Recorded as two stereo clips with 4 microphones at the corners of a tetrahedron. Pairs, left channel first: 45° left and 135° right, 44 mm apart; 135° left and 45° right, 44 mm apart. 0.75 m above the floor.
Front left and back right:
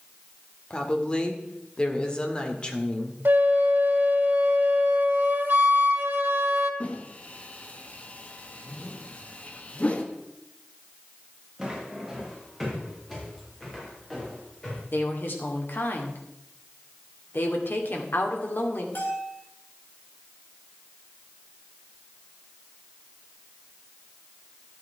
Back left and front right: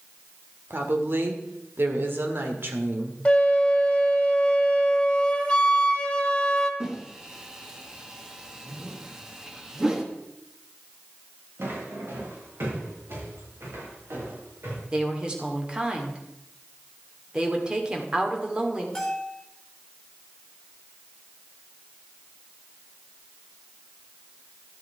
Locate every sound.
0.7 s a woman speaking: 20° right, 1.7 m
3.2 s a flute: 160° right, 1.4 m
6.8 s a whoosh: 25° left, 1.2 m
11.6 s footsteps: 50° right, 5 m; by 14.8 s 30° right, 6.5 m
14.9 s a woman speaking: 20° left, 2 m
18.9 s a bell: 55° left, 3 m